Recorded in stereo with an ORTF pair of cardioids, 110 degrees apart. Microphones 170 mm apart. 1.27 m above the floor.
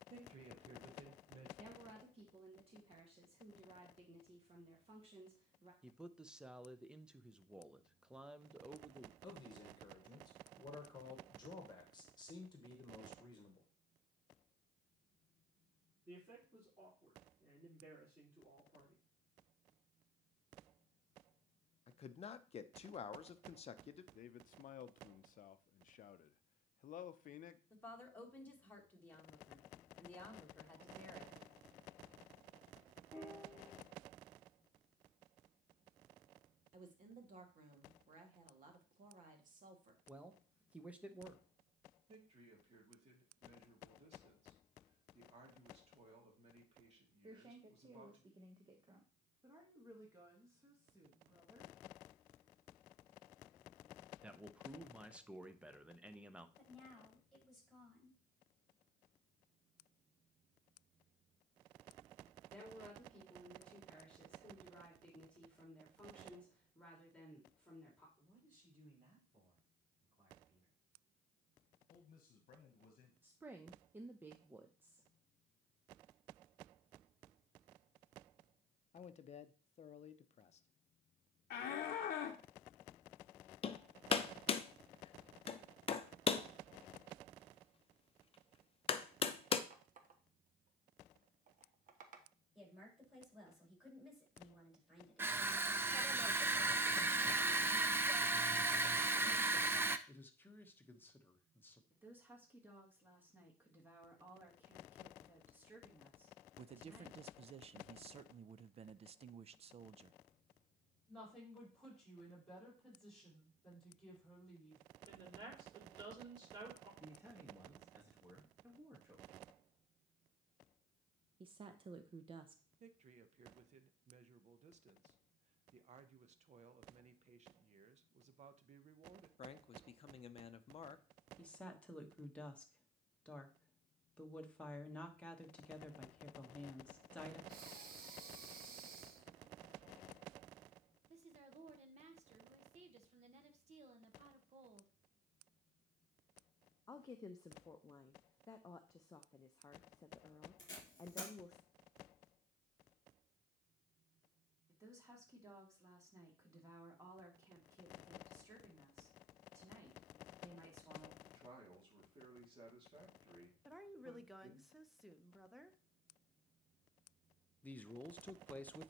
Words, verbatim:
Victory appeared within red. There were other people in the two parishes who derived dignity from their functions. He put the salad into his wallet, climbed over the... Of these encouragements, what are called drawbacks seem to be the most reasonable. The effect was awkward and embarrassing to all parties. I could not get two hours of consecutive... David smiled to himself and shouted, "Hello, Phoenix." The father opened his heart to the onlooker, and the onlooker had to bear it. I was in the dark room where I had a lot of chloride of sulfur. Well, he wished it were. Victory appeared within measurable distance. The arduous toil of many patient years was about to... beginning to get drunk. But are you really going so soon, brother? That will prove my story better than any amount. But now it was gone. There were other people in the two parishes who derived dignity from their functions rather than from their pop. What is she doing that for? Inquired Peter. Old Missus Brennan was in Spring in the big woods. I went to bed thoroughly depressed. Ah! He had marked the place well, so he couldn't miss it when he wanted to find it. It is curious to consider. Those husky dogs last night could devour all our carrot cake without disturbing us. With a different disposition, he certainly would have been a distinguished soldier. Nothing would put you in a better position than to give her leave. In the next, a dozen stout... The Italian was, as it were, a war trophy. He sat till it grew dusk. Victory appeared within measurable distance. The arduous toil of many patient years was about to be rewarded. Frank was becoming a man of mark. He sat till it grew dusk, dark. The wood fire, not gathered together by careful hands, died out. This is our Lord and Master who has saved us from the net of steel and the pot of gold. I'll give him some port wine. That ought to soften his heart, said the Earl. And then we'll... If those husky dogs last night could devour all our camp kit without disturbing us, tonight they might swallow... Trials were fairly satisfactory. But are you really going so soon, brother? These rules took place with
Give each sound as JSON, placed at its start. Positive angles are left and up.
{"t": 0.1, "sound": "a man speaking", "azimuth_deg": -35, "distance_m": 1.2}
{"t": 1.6, "sound": "a woman speaking", "azimuth_deg": -35, "distance_m": 1.9}
{"t": 5.8, "sound": "a man speaking", "azimuth_deg": -5, "distance_m": 0.7}
{"t": 9.2, "sound": "a man speaking", "azimuth_deg": 25, "distance_m": 1.5}
{"t": 16.1, "sound": "a man speaking", "azimuth_deg": -15, "distance_m": 4.5}
{"t": 21.9, "sound": "a man speaking", "azimuth_deg": 35, "distance_m": 0.7}
{"t": 24.1, "sound": "a man speaking", "azimuth_deg": 50, "distance_m": 0.6}
{"t": 27.7, "sound": "a woman speaking", "azimuth_deg": 10, "distance_m": 1.7}
{"t": 33.1, "sound": "a piano", "azimuth_deg": -10, "distance_m": 5.0}
{"t": 36.7, "sound": "a woman speaking", "azimuth_deg": -50, "distance_m": 2.0}
{"t": 40.1, "sound": "a man speaking", "azimuth_deg": -10, "distance_m": 0.9}
{"t": 42.1, "sound": "a man speaking", "azimuth_deg": -40, "distance_m": 3.0}
{"t": 47.2, "sound": "a woman speaking", "azimuth_deg": -25, "distance_m": 1.2}
{"t": 49.4, "sound": "a woman speaking", "azimuth_deg": -15, "distance_m": 1.7}
{"t": 54.2, "sound": "a man speaking", "azimuth_deg": -5, "distance_m": 0.8}
{"t": 56.6, "sound": "a woman speaking", "azimuth_deg": 0, "distance_m": 6.0}
{"t": 62.5, "sound": "a woman speaking", "azimuth_deg": 5, "distance_m": 2.5}
{"t": 68.2, "sound": "a man speaking", "azimuth_deg": -20, "distance_m": 6.0}
{"t": 71.9, "sound": "a man speaking", "azimuth_deg": 55, "distance_m": 1.1}
{"t": 73.2, "sound": "a woman speaking", "azimuth_deg": -10, "distance_m": 0.6}
{"t": 78.9, "sound": "a man speaking", "azimuth_deg": 40, "distance_m": 0.7}
{"t": 81.5, "sound": "a shout", "azimuth_deg": 65, "distance_m": 0.7}
{"t": 83.6, "sound": "hammering", "azimuth_deg": 35, "distance_m": 0.7}
{"t": 89.7, "sound": "a running tap", "azimuth_deg": -55, "distance_m": 1.0}
{"t": 92.5, "sound": "a woman speaking", "azimuth_deg": 0, "distance_m": 5.0}
{"t": 95.2, "sound": "crushing", "azimuth_deg": -15, "distance_m": 0.5}
{"t": 100.1, "sound": "a man speaking", "azimuth_deg": 10, "distance_m": 1.1}
{"t": 101.9, "sound": "a woman speaking", "azimuth_deg": -10, "distance_m": 2.5}
{"t": 106.6, "sound": "a man speaking", "azimuth_deg": -35, "distance_m": 0.5}
{"t": 111.1, "sound": "a woman speaking", "azimuth_deg": 5, "distance_m": 4.5}
{"t": 115.1, "sound": "a woman speaking", "azimuth_deg": -25, "distance_m": 5.0}
{"t": 117.0, "sound": "a man speaking", "azimuth_deg": -10, "distance_m": 1.6}
{"t": 121.4, "sound": "a woman speaking", "azimuth_deg": -30, "distance_m": 0.7}
{"t": 122.8, "sound": "a man speaking", "azimuth_deg": -40, "distance_m": 0.9}
{"t": 129.4, "sound": "a man speaking", "azimuth_deg": 35, "distance_m": 0.7}
{"t": 131.4, "sound": "a woman speaking", "azimuth_deg": 5, "distance_m": 1.3}
{"t": 137.5, "sound": "breathing", "azimuth_deg": -65, "distance_m": 1.1}
{"t": 141.1, "sound": "a woman speaking", "azimuth_deg": -40, "distance_m": 1.4}
{"t": 146.9, "sound": "a woman speaking", "azimuth_deg": 20, "distance_m": 0.6}
{"t": 150.6, "sound": "tape being pulled", "azimuth_deg": 20, "distance_m": 3.0}
{"t": 154.7, "sound": "a woman speaking", "azimuth_deg": -20, "distance_m": 2.5}
{"t": 161.2, "sound": "a man speaking", "azimuth_deg": -30, "distance_m": 2.5}
{"t": 163.7, "sound": "a woman speaking", "azimuth_deg": 0, "distance_m": 0.9}
{"t": 167.6, "sound": "a man speaking", "azimuth_deg": 10, "distance_m": 0.5}